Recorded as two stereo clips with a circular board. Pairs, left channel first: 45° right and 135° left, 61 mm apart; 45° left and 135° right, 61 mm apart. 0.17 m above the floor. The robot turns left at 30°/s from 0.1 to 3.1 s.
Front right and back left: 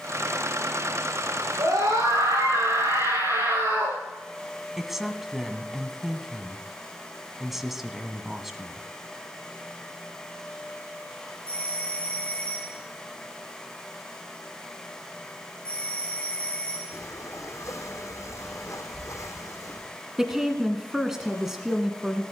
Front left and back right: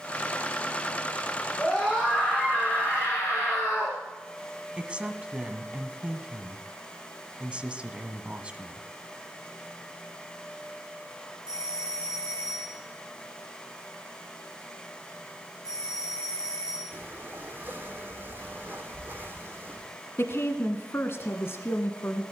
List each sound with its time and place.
1.6 s a scream: 135° left, 9.5 m; by 4.0 s 90° left, 9.5 m
4.8 s a woman speaking: 150° right, 1.3 m
11.5 s a doorbell: 20° left, 4.5 m
16.9 s breathing: 80° right, 3 m
20.2 s a woman speaking: 55° left, 1.5 m